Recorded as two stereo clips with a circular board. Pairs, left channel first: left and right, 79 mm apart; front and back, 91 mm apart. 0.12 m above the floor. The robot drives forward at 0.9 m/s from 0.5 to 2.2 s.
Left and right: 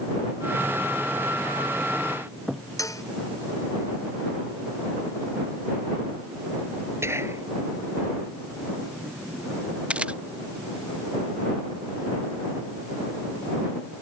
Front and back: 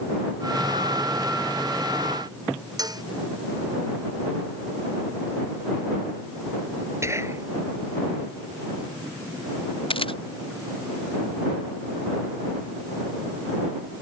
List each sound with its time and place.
2.8 s dishes clattering: 135° left
7.0 s whispering: 135° right
9.9 s a camera shutter: 15° right